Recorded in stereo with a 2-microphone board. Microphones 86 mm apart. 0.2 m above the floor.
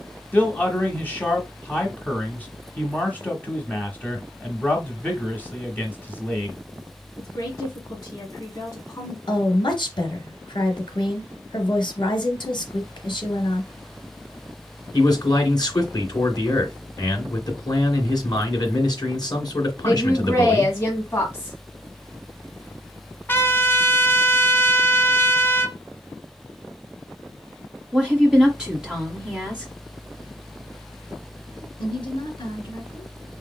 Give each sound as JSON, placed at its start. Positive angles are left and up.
{"t": 0.3, "sound": "a man speaking", "side_deg": 20, "distance_m": 1.1}
{"t": 7.2, "sound": "a woman speaking", "side_deg": 45, "distance_m": 3.0}
{"t": 9.3, "sound": "a woman speaking", "side_deg": 65, "distance_m": 2.5}
{"t": 14.9, "sound": "a man speaking", "side_deg": 50, "distance_m": 2.5}
{"t": 19.9, "sound": "a woman speaking", "side_deg": 30, "distance_m": 2.0}
{"t": 23.3, "sound": "a trumpet", "side_deg": 25, "distance_m": 1.0}
{"t": 27.9, "sound": "a woman speaking", "side_deg": -10, "distance_m": 1.3}
{"t": 31.8, "sound": "a woman speaking", "side_deg": 65, "distance_m": 3.5}